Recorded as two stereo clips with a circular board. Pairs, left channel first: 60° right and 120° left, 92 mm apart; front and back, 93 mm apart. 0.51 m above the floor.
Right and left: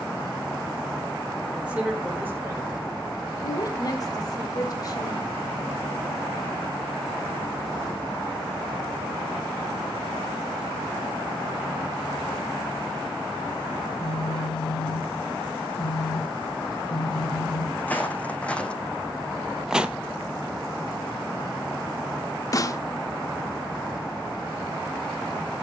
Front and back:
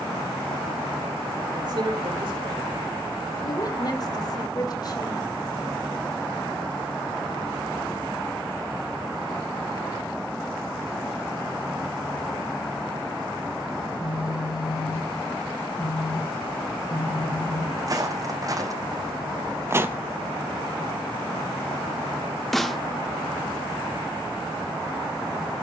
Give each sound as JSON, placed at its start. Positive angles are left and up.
{"t": 1.6, "sound": "a man speaking", "azimuth_deg": -160, "distance_m": 2.0}
{"t": 3.4, "sound": "a woman speaking", "azimuth_deg": -30, "distance_m": 1.4}
{"t": 13.8, "sound": "a phone buzzing", "azimuth_deg": -35, "distance_m": 5.5}
{"t": 17.8, "sound": "footsteps", "azimuth_deg": -130, "distance_m": 1.3}
{"t": 22.5, "sound": "a snare drum", "azimuth_deg": -85, "distance_m": 0.5}